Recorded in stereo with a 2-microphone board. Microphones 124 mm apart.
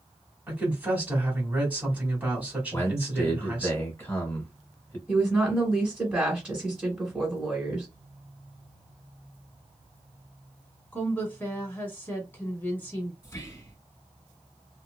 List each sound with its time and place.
0.5 s a woman speaking: 10° right (ahead or behind), 1.6 m
2.7 s a man speaking: 20° left (ahead or behind), 1.6 m
5.1 s a woman speaking: 10° right (ahead or behind), 1.2 m
10.9 s a woman speaking: 15° left (ahead or behind), 1.4 m
13.2 s whispering: 25° left (ahead or behind), 1.7 m